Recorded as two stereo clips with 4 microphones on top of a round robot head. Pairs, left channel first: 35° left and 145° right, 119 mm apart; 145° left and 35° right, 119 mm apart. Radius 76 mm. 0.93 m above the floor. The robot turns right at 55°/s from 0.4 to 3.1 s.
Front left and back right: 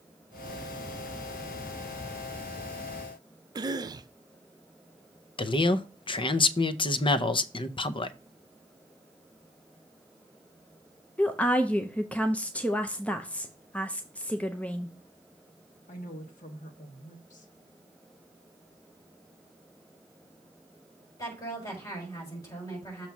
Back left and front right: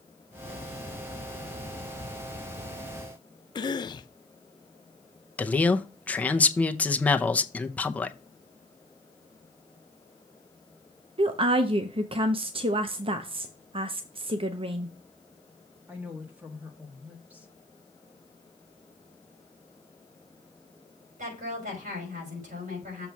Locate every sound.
3.5 s a cough: 175° left, 0.6 m
5.4 s a man speaking: 70° left, 0.7 m
11.2 s a woman speaking: 40° right, 0.6 m
15.9 s a woman speaking: 40° left, 1.4 m
21.2 s a woman speaking: 30° right, 4 m